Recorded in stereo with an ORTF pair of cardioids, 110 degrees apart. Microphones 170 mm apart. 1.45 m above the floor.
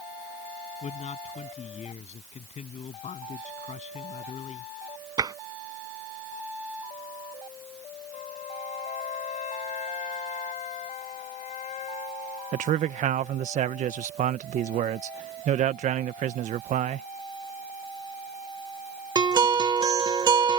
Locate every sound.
0.8 s a man speaking: 45° left
5.2 s tapping: 25° right
8.1 s a flute: 50° left
12.5 s a man speaking: 50° right
19.1 s a guitar: 30° right